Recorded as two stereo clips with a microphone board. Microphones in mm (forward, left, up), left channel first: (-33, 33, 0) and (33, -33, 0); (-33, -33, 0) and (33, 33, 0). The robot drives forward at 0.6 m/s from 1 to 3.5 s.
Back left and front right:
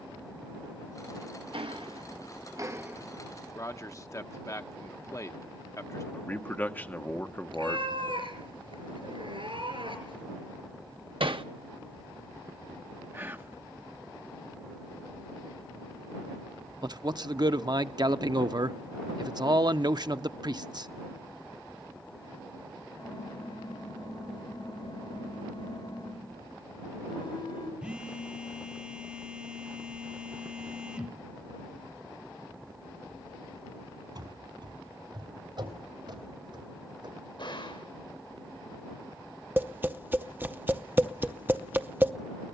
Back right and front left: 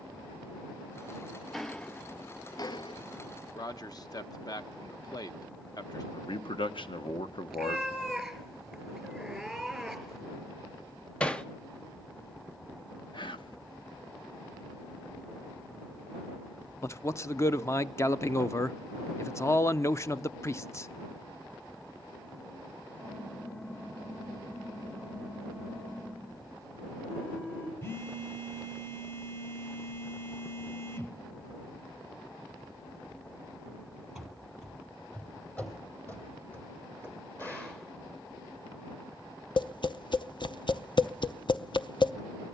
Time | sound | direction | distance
1.5 | ticking | 45° right | 0.9 m
3.5 | a man speaking | 175° right | 1.0 m
6.1 | a man speaking | 155° right | 1.1 m
7.5 | a cat meowing | 45° right | 4.5 m
11.2 | hammering | 55° right | 0.7 m
13.1 | whispering | 110° right | 1.5 m
16.8 | a man speaking | 80° right | 0.5 m
23.0 | typing on a keyboard | 160° left | 4.5 m
27.8 | a phone buzzing | 110° right | 1.4 m
34.1 | running footsteps | 45° right | 2.5 m
37.4 | a gunshot | 160° left | 5.5 m
39.6 | tapping | 110° right | 0.7 m